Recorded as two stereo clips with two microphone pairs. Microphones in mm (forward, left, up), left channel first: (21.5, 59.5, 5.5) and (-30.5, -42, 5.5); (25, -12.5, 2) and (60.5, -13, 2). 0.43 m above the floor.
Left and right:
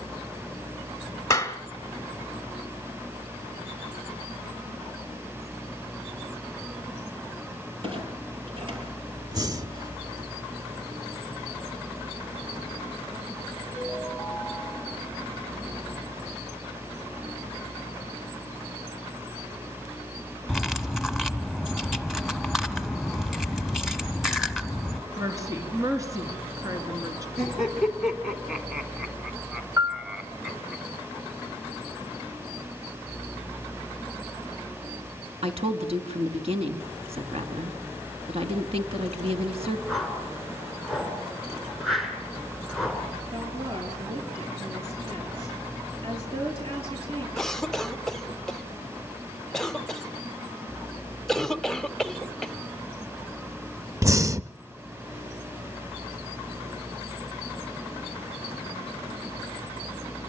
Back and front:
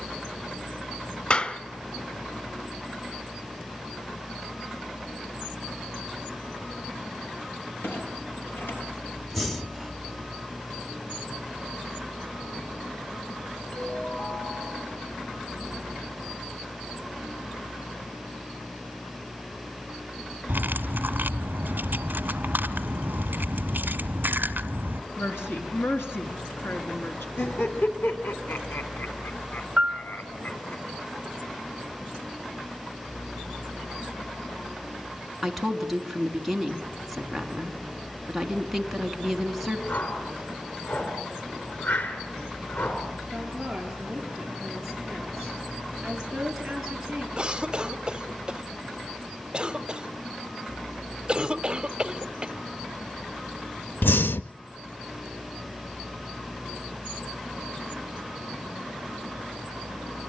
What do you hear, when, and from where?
1.3 s a clap: 125° left, 2 m
7.8 s a clunk: 160° right, 8 m
9.3 s breathing: 90° right, 1.7 m
13.7 s a ringtone: 135° left, 4 m
20.5 s cutlery clinking: 30° right, 1.8 m
25.2 s a woman speaking: straight behind, 5.5 m
27.4 s laughter: 155° left, 3.5 m
29.8 s a piano: 60° right, 2.5 m
35.4 s a woman speaking: 90° right, 4 m
39.9 s a whoosh: 155° left, 5.5 m
43.3 s a woman speaking: 80° right, 9 m
47.4 s a cough: 20° right, 1.4 m
54.0 s breathing: straight behind, 0.6 m